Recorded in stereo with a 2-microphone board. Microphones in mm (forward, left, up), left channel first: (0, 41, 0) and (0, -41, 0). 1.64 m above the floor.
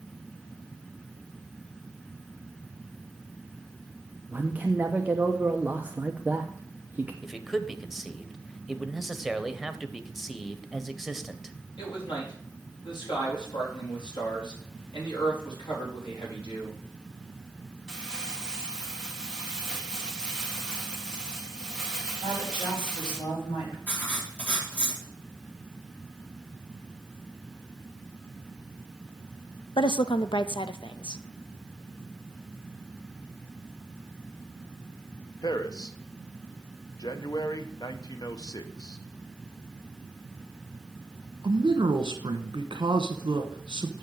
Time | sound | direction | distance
4.3 | a man speaking | 20° right (ahead or behind) | 0.7 m
7.2 | a man speaking | centre (ahead or behind) | 0.9 m
11.8 | a man speaking | 75° left (ahead or behind) | 3.5 m
17.9 | crumpling | 10° right (ahead or behind) | 1.3 m
22.2 | a woman speaking | 85° left | 5.5 m
23.9 | writing | 20° left (ahead or behind) | 2.5 m
29.8 | a woman speaking | 80° left | 0.6 m
35.4 | a man speaking | 55° left (ahead or behind) | 0.8 m
41.4 | a man speaking | 75° right (ahead or behind) | 1.3 m